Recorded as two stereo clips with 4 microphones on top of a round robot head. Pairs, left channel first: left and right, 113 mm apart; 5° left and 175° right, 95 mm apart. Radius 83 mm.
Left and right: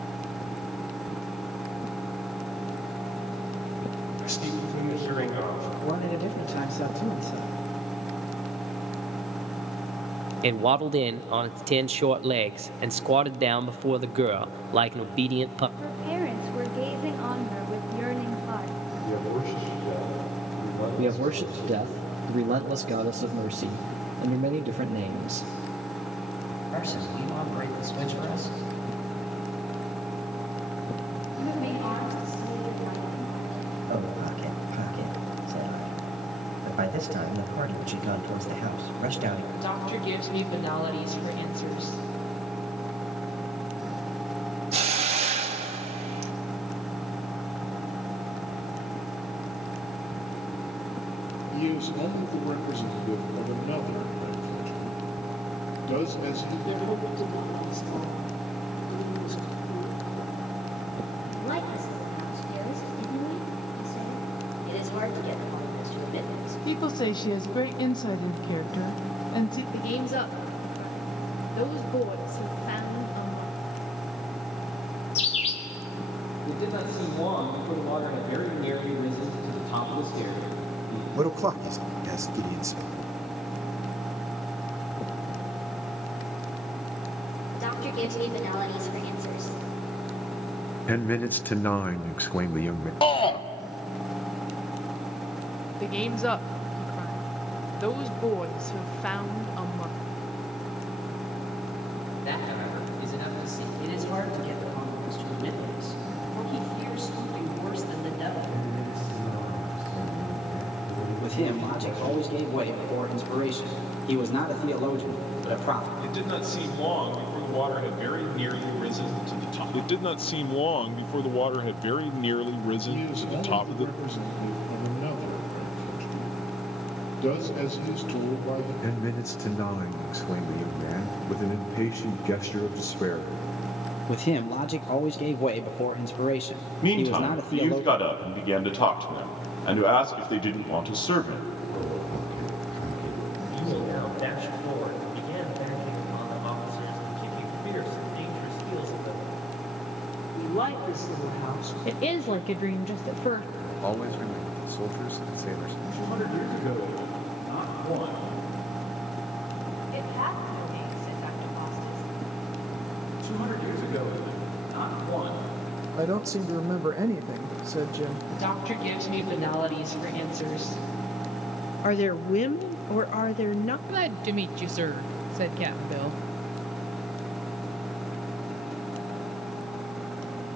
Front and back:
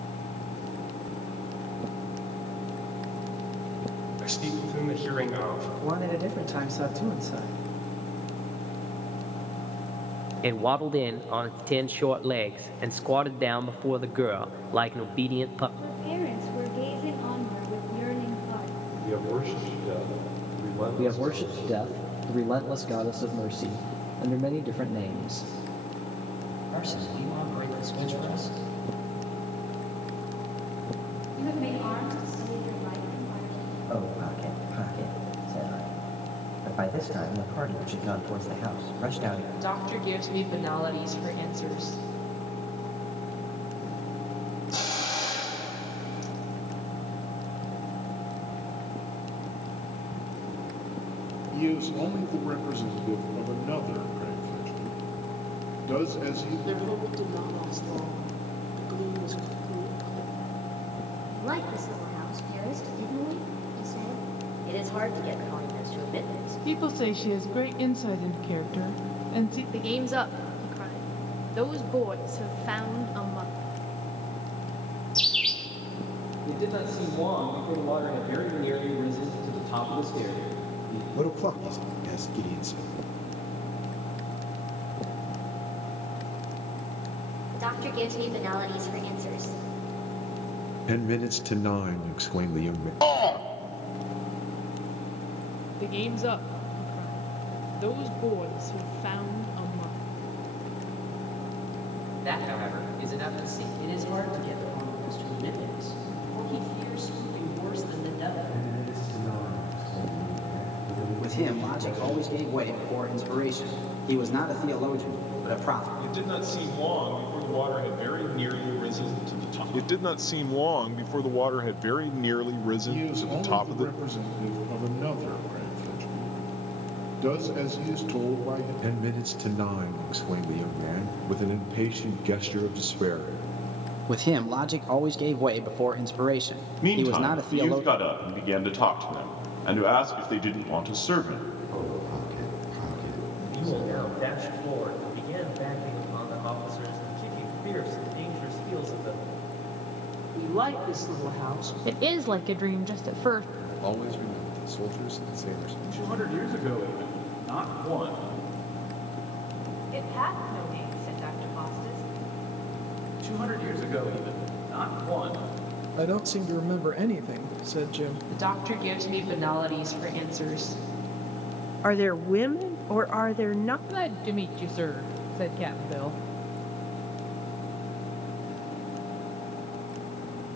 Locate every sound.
4.2 s a man speaking: 85° left, 7.5 m
5.8 s a man speaking: 125° left, 3.5 m
10.4 s a man speaking: 105° right, 0.6 m
15.8 s a woman speaking: 10° right, 1.4 m
19.0 s a man speaking: 110° left, 4.5 m
21.0 s a man speaking: 100° right, 1.4 m
26.7 s a man speaking: 25° left, 9 m
31.4 s a woman speaking: 75° left, 8.5 m
33.9 s a man speaking: 95° right, 2 m
39.5 s a woman speaking: 50° left, 4 m
44.7 s a hiss: 60° right, 2 m
51.5 s a man speaking: 70° left, 4 m
56.7 s a woman speaking: 145° left, 5.5 m
61.3 s a woman speaking: 130° left, 3.5 m
64.7 s a woman speaking: 75° left, 5 m
66.7 s a woman speaking: 40° left, 1.5 m
69.7 s a woman speaking: 100° left, 2 m
75.2 s a bird: 85° left, 1.2 m
76.5 s a man speaking: 45° left, 4 m
81.2 s a man speaking: 25° right, 1.3 m
87.5 s a woman speaking: 120° left, 6 m
90.9 s a man speaking: 15° left, 1.0 m
93.0 s a shout: 45° left, 1.0 m
95.8 s a woman speaking: 5° left, 0.9 m
102.2 s a man speaking: 115° left, 8 m
103.8 s a woman speaking: 50° left, 9.5 m
108.5 s a man speaking: 60° left, 10 m
111.2 s a man speaking: 55° left, 4.5 m
116.0 s a man speaking: 45° left, 8 m
119.7 s a man speaking: 55° left, 0.6 m
122.9 s a man speaking: 120° left, 3.5 m
128.8 s a man speaking: 160° left, 1.3 m
134.1 s a man speaking: 140° left, 0.9 m
136.8 s a man speaking: 45° left, 3 m
141.7 s a man speaking: 140° left, 5.5 m
143.4 s a man speaking: 55° left, 6.5 m
150.3 s a woman speaking: 135° left, 4 m
151.8 s a woman speaking: 140° left, 0.7 m
153.6 s a man speaking: 15° left, 1.7 m
155.9 s a man speaking: 100° left, 3.5 m
159.9 s a woman speaking: 75° left, 5.5 m
163.2 s a man speaking: 110° left, 9 m
166.0 s a woman speaking: 160° right, 0.9 m
168.3 s a woman speaking: 125° left, 3.5 m
171.8 s a woman speaking: 75° left, 0.7 m
173.9 s a woman speaking: 80° right, 0.8 m